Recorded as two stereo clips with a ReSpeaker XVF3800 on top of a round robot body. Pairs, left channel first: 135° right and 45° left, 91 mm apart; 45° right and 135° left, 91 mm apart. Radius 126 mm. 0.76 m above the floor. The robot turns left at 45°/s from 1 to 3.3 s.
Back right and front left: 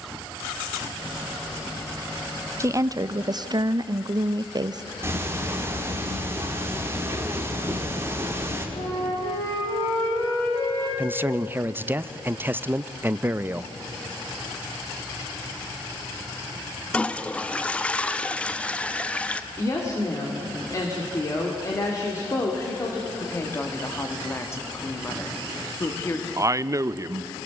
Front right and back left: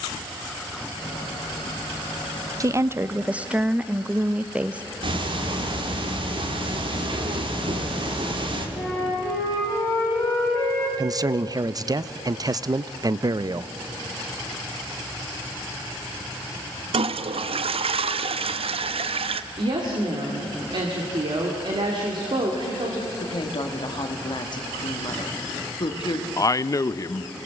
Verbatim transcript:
She entered with a stern and gloomy face. Concerning Herod's death and testament and burial. Yes, ma'am, answered Theo, and as she spoke, she felt a quick hand darted a haughty glance at the Queen Mother, who appeared... I know him.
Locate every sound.
2.6 s a woman speaking: 95° left, 0.7 m; by 4.8 s 65° left, 0.7 m
5.0 s ticking: 110° left, 2 m
8.8 s a flute: 115° right, 8.5 m
11.0 s a man speaking: 105° left, 0.6 m
16.9 s a toilet flushing: 150° left, 0.7 m
19.6 s a woman speaking: 170° left, 2 m
23.2 s a woman speaking: 75° right, 1.9 m
26.4 s a man speaking: straight ahead, 0.5 m